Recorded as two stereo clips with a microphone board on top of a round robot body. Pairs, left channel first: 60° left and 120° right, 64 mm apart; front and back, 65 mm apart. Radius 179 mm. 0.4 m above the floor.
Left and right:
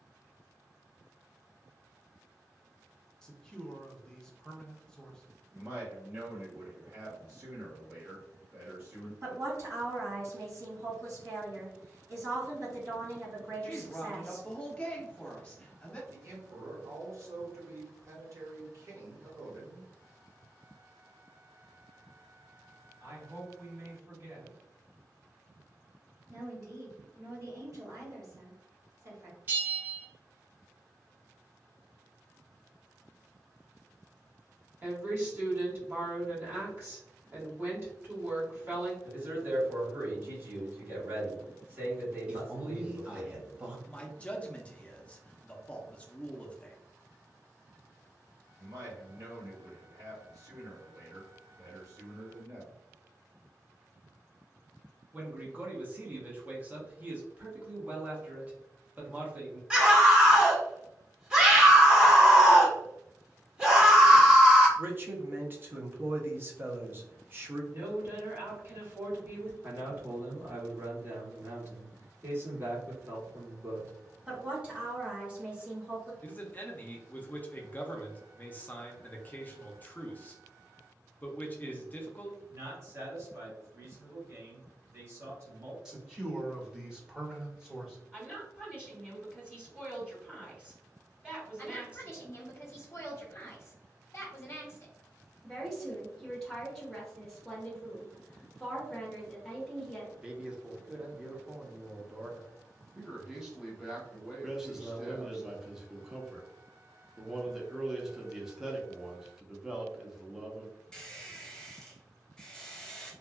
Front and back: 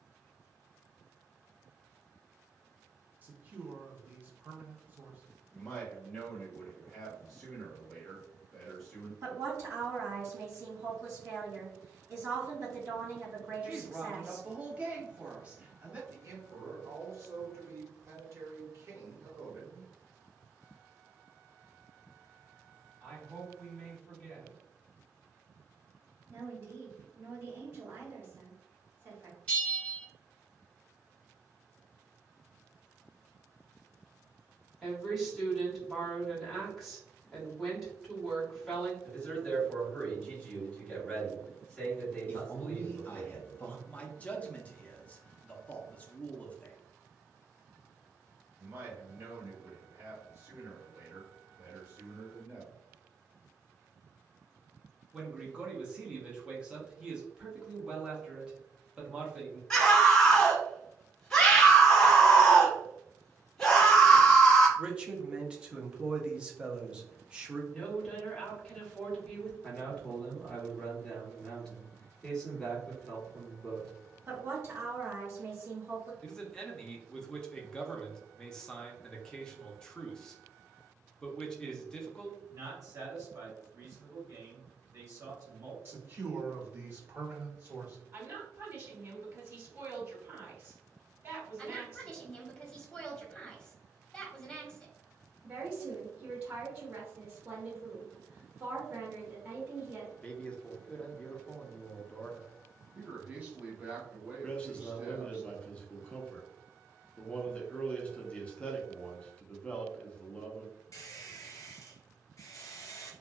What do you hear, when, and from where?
3.2 s a man speaking: 130° left, 0.8 m
5.5 s a man speaking: 85° right, 1.4 m
9.2 s a woman speaking: 150° right, 1.7 m
13.6 s a woman speaking: 125° left, 1.2 m
16.1 s a man speaking: 150° right, 1.3 m
23.0 s a man speaking: 95° right, 2.0 m
26.3 s a woman speaking: 135° right, 1.8 m
29.5 s a bell: 75° right, 2.0 m
34.8 s a woman speaking: 90° right, 1.6 m
39.0 s a man speaking: 80° right, 1.9 m
42.3 s a man speaking: 55° right, 1.1 m
43.9 s a man speaking: 25° left, 0.7 m
48.6 s a man speaking: 135° right, 1.7 m
55.1 s a man speaking: 130° right, 1.0 m
59.7 s a scream: 70° right, 1.2 m
64.8 s a man speaking: 120° right, 0.8 m
67.7 s a woman speaking: 80° right, 1.9 m
69.6 s a man speaking: 70° right, 1.8 m
74.3 s a woman speaking: straight behind, 1.5 m
76.2 s a man speaking: 65° left, 0.8 m
82.5 s a man speaking: 160° right, 1.5 m
85.8 s a man speaking: 170° left, 1.6 m
88.1 s a woman speaking: 170° left, 1.7 m
91.6 s a woman speaking: 65° left, 1.1 m
95.4 s a woman speaking: 140° left, 1.0 m
100.2 s a man speaking: 60° right, 0.8 m
103.0 s a man speaking: 175° left, 1.0 m
104.4 s a man speaking: 45° right, 0.8 m
110.9 s a squeak: 15° right, 0.9 m